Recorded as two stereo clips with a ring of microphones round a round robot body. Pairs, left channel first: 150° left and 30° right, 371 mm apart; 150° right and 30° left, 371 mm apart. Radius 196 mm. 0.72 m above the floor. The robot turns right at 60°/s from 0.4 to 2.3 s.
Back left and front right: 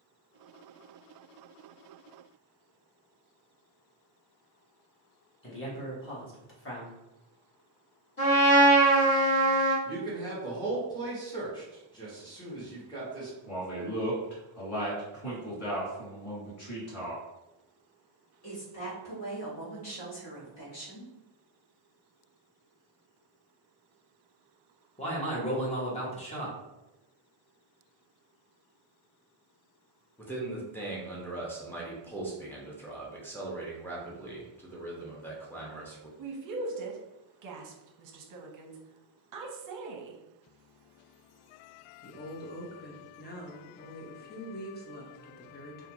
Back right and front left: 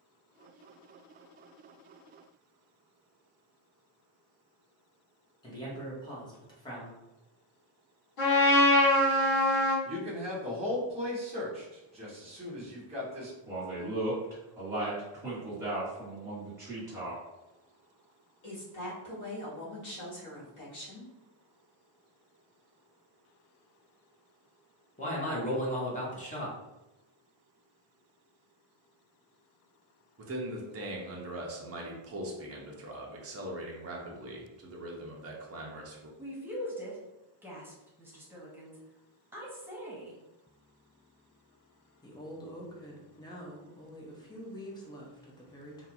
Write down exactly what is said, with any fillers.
And the Emperor paused with a frown. You can have the whole place searched, just as soon as you've got this. While they looked, a light twinkled out from among the treetops. Is that the way a woman shows her affection? Why am I rolling all about the shop? Within the thing under us, a mighty pulse began to throb, accelerating rapidly to the rhythm of that clamorous... Refused it? Gasped Mister Spillikins. I say! The old oak had now only a few leaves left at the very top.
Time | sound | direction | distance
5.4 | a man speaking | 140° left | 1.1 m
8.2 | a trumpet | 165° right | 1.9 m
9.8 | a man speaking | 85° left | 0.9 m
13.4 | a man speaking | 110° left | 2.0 m
18.4 | a woman speaking | 170° right | 1.6 m
25.0 | a man speaking | 170° right | 0.8 m
30.2 | a man speaking | 65° left | 0.7 m
36.2 | a woman speaking | 55° right | 0.7 m
42.0 | a woman speaking | 145° left | 0.6 m